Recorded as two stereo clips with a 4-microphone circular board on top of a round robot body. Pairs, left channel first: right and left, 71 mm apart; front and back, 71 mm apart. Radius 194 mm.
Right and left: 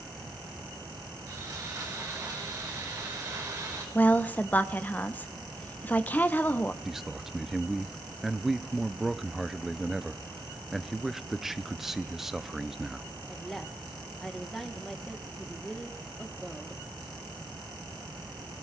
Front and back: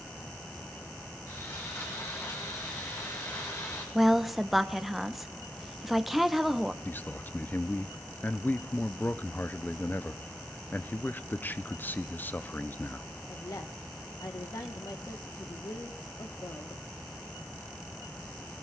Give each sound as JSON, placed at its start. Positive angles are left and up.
{"t": 1.3, "sound": "sawing", "azimuth_deg": 50, "distance_m": 3.0}
{"t": 4.0, "sound": "a woman speaking", "azimuth_deg": -95, "distance_m": 0.9}
{"t": 6.8, "sound": "a man speaking", "azimuth_deg": 10, "distance_m": 0.7}
{"t": 13.3, "sound": "a woman speaking", "azimuth_deg": -5, "distance_m": 1.2}